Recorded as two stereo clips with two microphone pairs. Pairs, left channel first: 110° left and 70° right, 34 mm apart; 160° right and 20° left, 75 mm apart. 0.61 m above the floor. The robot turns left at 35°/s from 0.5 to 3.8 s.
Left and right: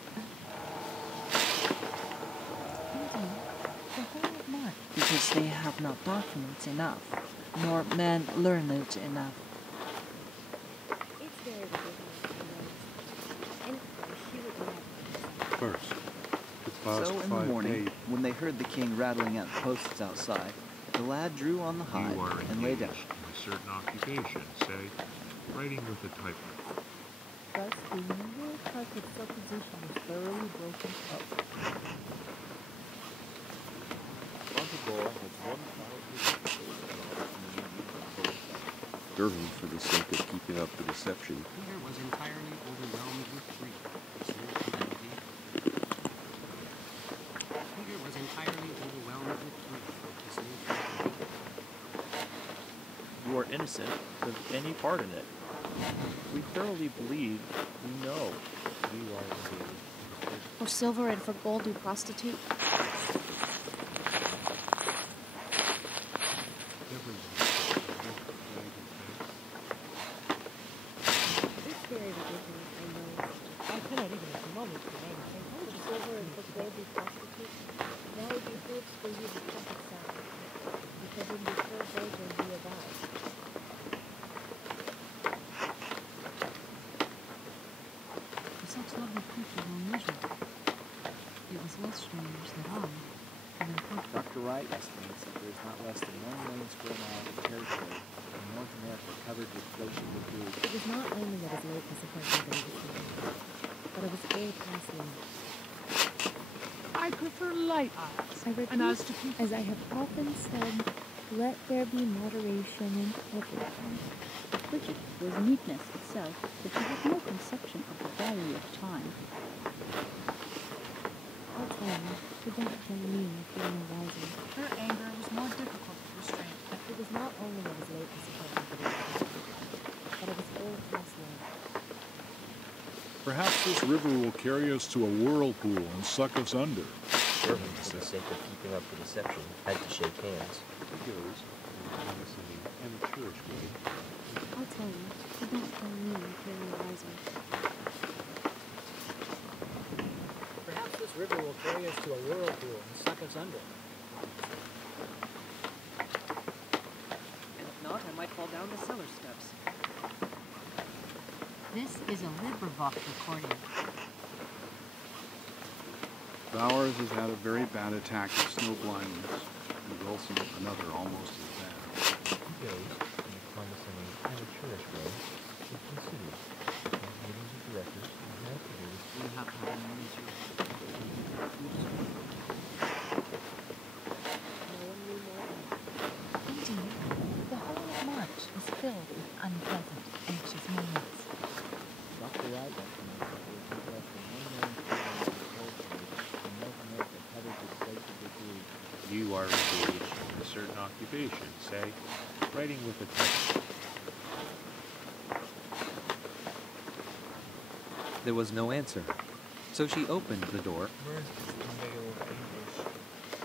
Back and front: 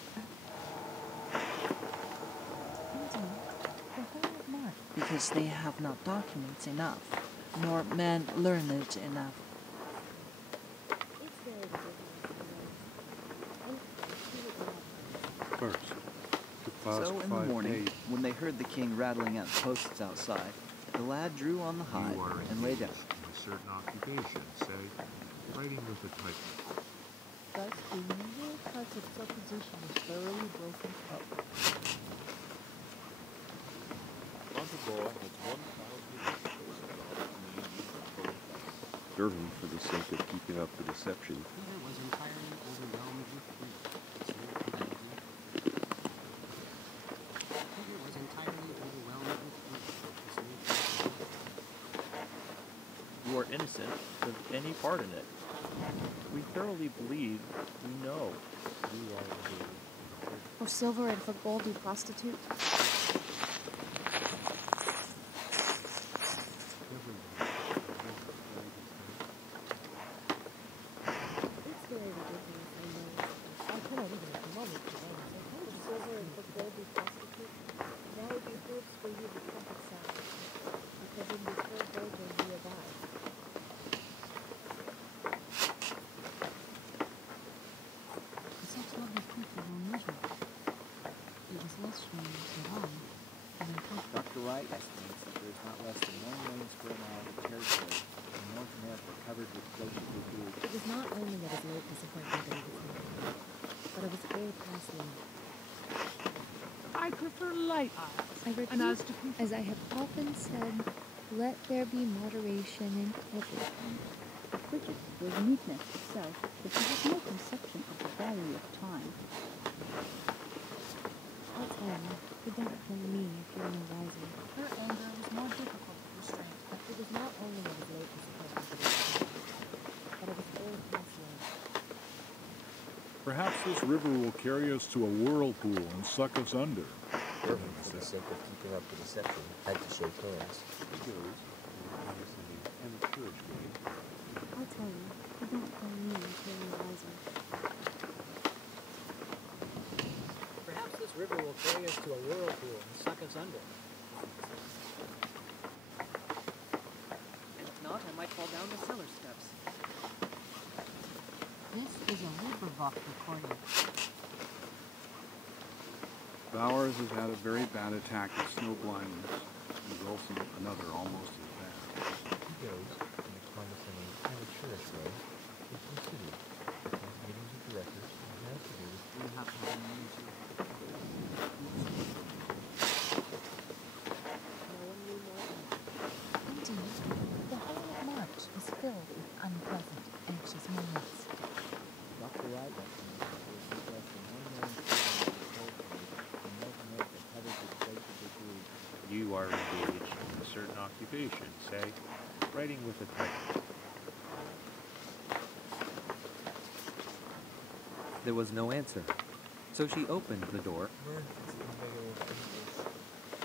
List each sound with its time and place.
0.2 s a snare drum: 65° right
2.9 s a woman speaking: 80° left; by 4.9 s 50° left
5.0 s a woman speaking: 115° left
11.2 s a woman speaking: 20° left
15.6 s a man speaking: 80° left
16.9 s a man speaking: 40° right
21.9 s a man speaking: 55° left
27.6 s a woman speaking: 125° left
34.5 s a man speaking: 60° right
39.2 s a man speaking: 70° left
41.6 s a man speaking: straight ahead
44.2 s chewing: 90° left
47.8 s a man speaking: 25° left
53.2 s a man speaking: 140° right
58.9 s a man speaking: 20° right
60.6 s a woman speaking: 40° left
62.6 s footsteps: 65° right; by 66.8 s 25° right
66.9 s a man speaking: 5° left
71.7 s a woman speaking: 10° right
73.7 s a man speaking: straight ahead
75.7 s a woman speaking: 35° right
88.6 s a woman speaking: 145° right
94.1 s a man speaking: 105° right
100.6 s a woman speaking: 110° left
106.9 s a woman speaking: 115° right
108.5 s a woman speaking: 115° left
114.7 s a woman speaking: 30° left
121.6 s a woman speaking: 135° left
124.6 s a woman speaking: straight ahead
126.9 s a woman speaking: 25° left
133.3 s a man speaking: 150° right
137.4 s a man speaking: 5° right
140.9 s a man speaking: 175° left
144.6 s a woman speaking: 150° right
150.7 s a man speaking: 45° right
157.6 s a man speaking: 90° left
161.7 s a man speaking: 40° left
166.5 s a man speaking: 125° right
172.5 s a man speaking: 45° right
179.1 s a man speaking: 155° left
184.7 s a woman speaking: 95° right
186.5 s a woman speaking: 170° left
192.2 s a man speaking: 140° left
199.0 s a man speaking: 110° right
208.2 s a man speaking: 15° left
211.0 s a man speaking: 5° right